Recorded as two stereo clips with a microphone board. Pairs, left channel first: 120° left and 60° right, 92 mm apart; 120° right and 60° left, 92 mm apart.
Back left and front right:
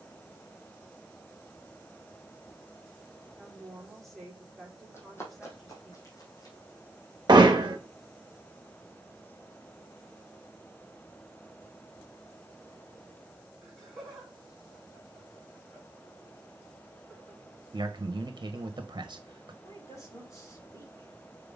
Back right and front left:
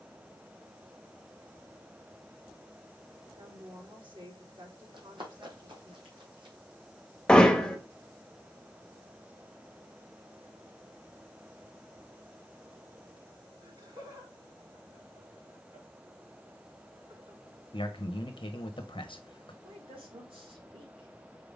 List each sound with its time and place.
3.4 s a woman speaking: 35° left, 4 m
4.9 s running footsteps: 60° left, 3 m; by 6.5 s 75° left, 3.5 m
7.3 s hammering: 35° right, 1.3 m
13.6 s laughter: 40° left, 4.5 m
17.7 s a man speaking: 95° right, 1.3 m
19.6 s a woman speaking: 70° left, 4 m